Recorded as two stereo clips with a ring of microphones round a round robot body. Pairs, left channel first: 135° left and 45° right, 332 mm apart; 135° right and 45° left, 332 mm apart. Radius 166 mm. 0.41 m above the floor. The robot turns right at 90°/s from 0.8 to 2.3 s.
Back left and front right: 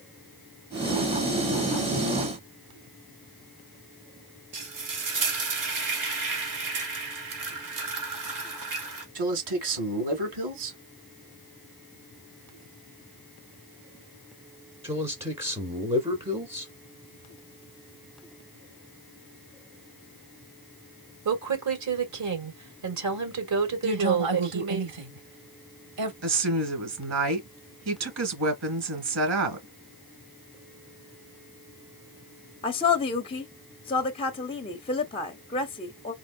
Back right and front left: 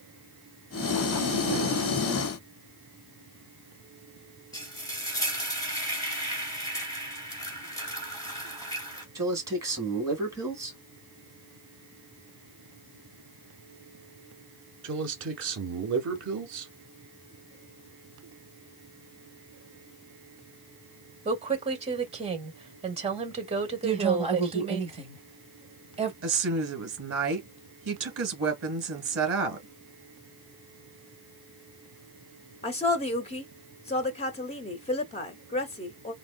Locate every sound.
4.5 s frying: 55° right, 2 m
9.2 s a man speaking: 35° right, 3 m
14.8 s a man speaking: 15° left, 1.5 m
21.2 s a woman speaking: 25° right, 1.7 m
23.8 s a woman speaking: 25° right, 1.8 m
26.2 s a woman speaking: 5° right, 2.0 m
32.6 s a woman speaking: 175° right, 0.7 m